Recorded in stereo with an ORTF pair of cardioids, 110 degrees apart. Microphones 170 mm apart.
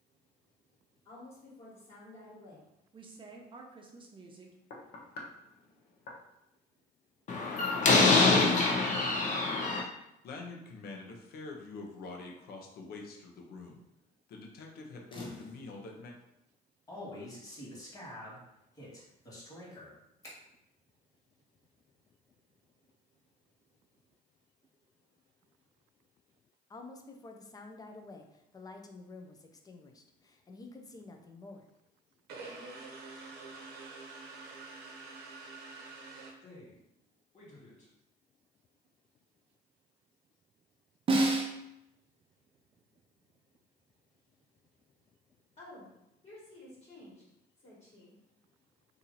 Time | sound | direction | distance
1.1 | a woman speaking | 40° left | 1.6 m
2.9 | a woman speaking | 30° right | 0.8 m
4.7 | knocking | 65° left | 0.8 m
7.3 | a door slam | 50° left | 0.7 m
10.2 | a man speaking | 65° left | 0.8 m
15.1 | a camera shutter | 30° left | 0.7 m
16.9 | a man speaking | 20° left | 1.7 m
20.2 | a finger snap | 20° left | 1.5 m
26.7 | a woman speaking | 20° left | 0.5 m
32.3 | a blender | 65° right | 0.7 m
36.4 | a man speaking | 40° left | 1.8 m
41.1 | a snare drum | 35° right | 0.6 m
45.6 | a woman speaking | 40° left | 1.6 m